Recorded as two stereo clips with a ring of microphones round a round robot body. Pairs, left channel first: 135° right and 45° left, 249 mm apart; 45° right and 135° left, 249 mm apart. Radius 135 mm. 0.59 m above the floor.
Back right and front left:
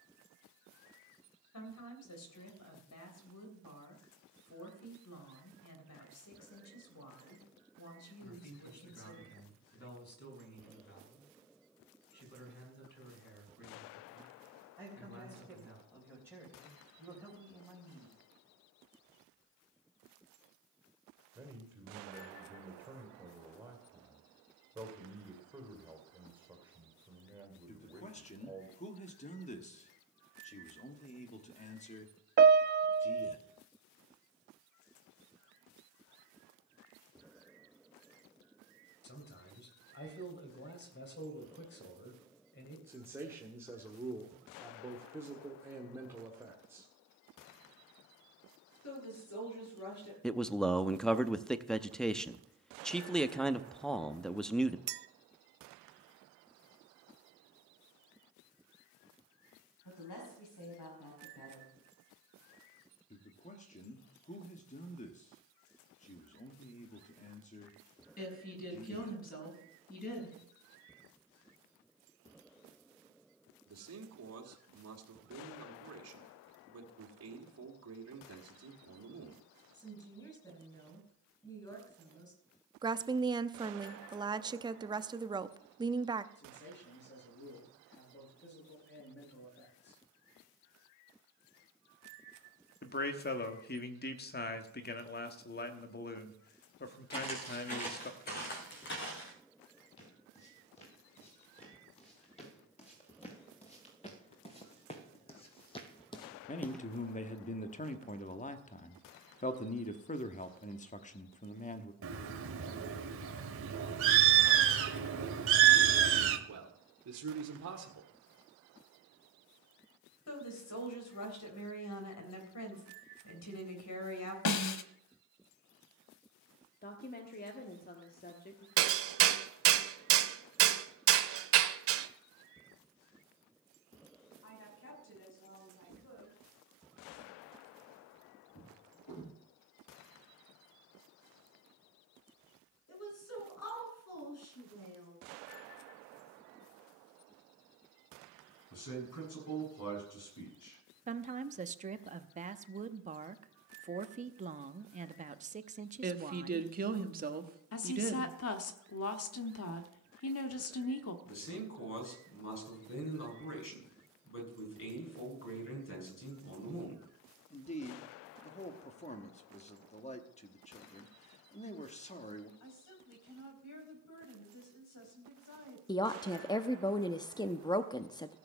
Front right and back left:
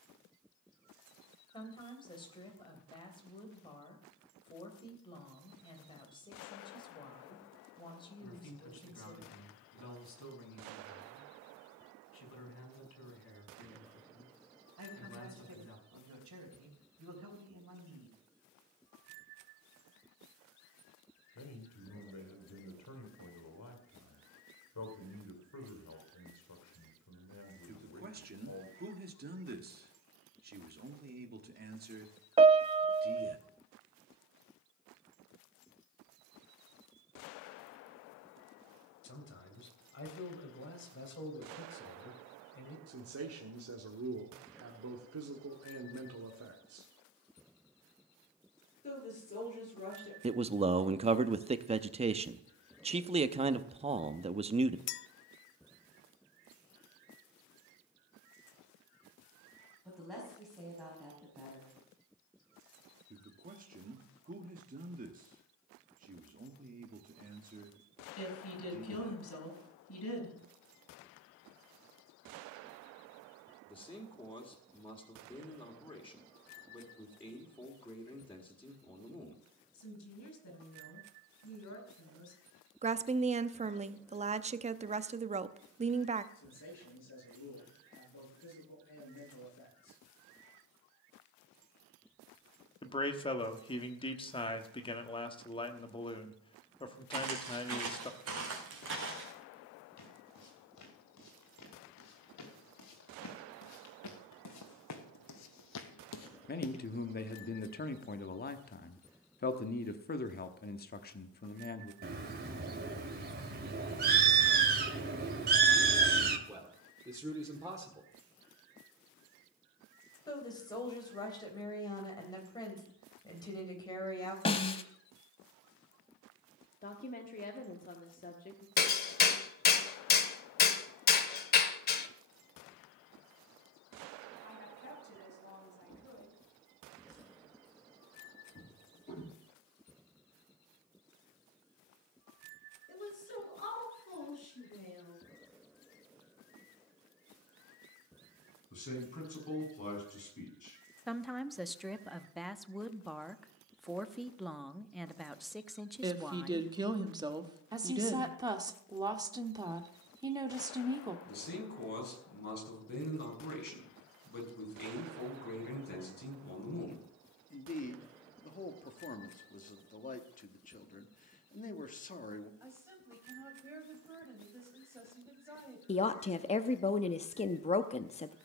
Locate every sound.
1.5 s a woman speaking: 115° right, 3.5 m
8.2 s a man speaking: 85° right, 5 m
14.8 s a man speaking: 140° left, 3.5 m
21.4 s a man speaking: 35° right, 2.5 m
27.7 s a man speaking: 170° left, 1.7 m
32.4 s a piano: 75° left, 0.5 m
39.0 s a man speaking: 90° right, 3.5 m
42.9 s a man speaking: 125° left, 1.5 m
48.8 s a woman speaking: 110° right, 10 m
50.2 s a man speaking: 140° left, 0.6 m
54.9 s a clink: straight ahead, 0.5 m
59.9 s a woman speaking: 135° right, 4.5 m
63.1 s a man speaking: 175° left, 1.2 m
68.2 s a woman speaking: 80° right, 5 m
73.7 s a man speaking: 35° left, 2 m
79.7 s a woman speaking: 60° right, 5 m
82.8 s a woman speaking: 100° left, 0.7 m
86.3 s a man speaking: 85° right, 9 m
92.8 s a man speaking: 105° right, 1.3 m
97.1 s footsteps: 155° left, 3.5 m; by 99.3 s straight behind, 4 m
100.0 s footsteps: 70° right, 7 m; by 106.9 s 30° right, 0.5 m
106.5 s a man speaking: 85° right, 1.0 m
112.0 s a bird: 80° left, 1.7 m
116.5 s a man speaking: 60° left, 1.7 m
120.3 s a woman speaking: 120° right, 3.5 m
124.5 s a snare drum: 115° right, 1.0 m
126.8 s a woman speaking: 90° right, 1.3 m
128.8 s hammering: 10° left, 1.1 m
134.4 s a woman speaking: 95° right, 5 m
135.9 s a drawer: 110° right, 9.5 m
142.9 s a woman speaking: 105° right, 7.5 m
148.7 s a man speaking: 105° right, 7 m
151.1 s a woman speaking: 45° left, 0.8 m
156.0 s a woman speaking: 70° left, 1.3 m
157.7 s a woman speaking: 150° right, 1.2 m
161.2 s a man speaking: 95° right, 6 m
167.5 s a man speaking: 85° right, 1.3 m
172.6 s a woman speaking: 145° right, 4.5 m
175.9 s a woman speaking: 80° right, 0.6 m